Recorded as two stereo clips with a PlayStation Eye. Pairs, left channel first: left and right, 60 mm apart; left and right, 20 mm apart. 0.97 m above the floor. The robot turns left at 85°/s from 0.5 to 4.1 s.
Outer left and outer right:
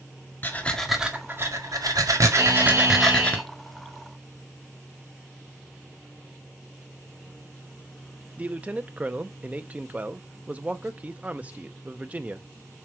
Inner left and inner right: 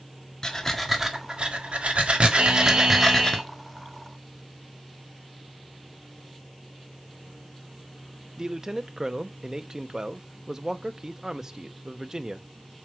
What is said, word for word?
The lieutenant colonel in eighteen twelve was Walker Keith Armistead of Virginia.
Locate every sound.
0.4 s breathing: 30° left, 1.7 m; by 3.4 s 150° left, 1.7 m
2.4 s a buzzer: 95° right, 3.5 m; by 3.5 s 170° left, 3.5 m
8.4 s a man speaking: 25° right (ahead or behind), 0.9 m